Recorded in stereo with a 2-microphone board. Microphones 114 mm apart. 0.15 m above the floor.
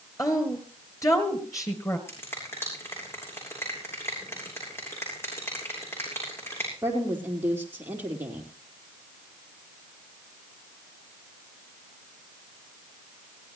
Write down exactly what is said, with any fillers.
"Oh, don't!" she cried. Bergman was induced to enter the game.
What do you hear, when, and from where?
0.2 s a woman speaking: 30° left (ahead or behind), 2.0 m
2.1 s a finger snap: 20° left (ahead or behind), 7 m
6.8 s a woman speaking: 15° right (ahead or behind), 4 m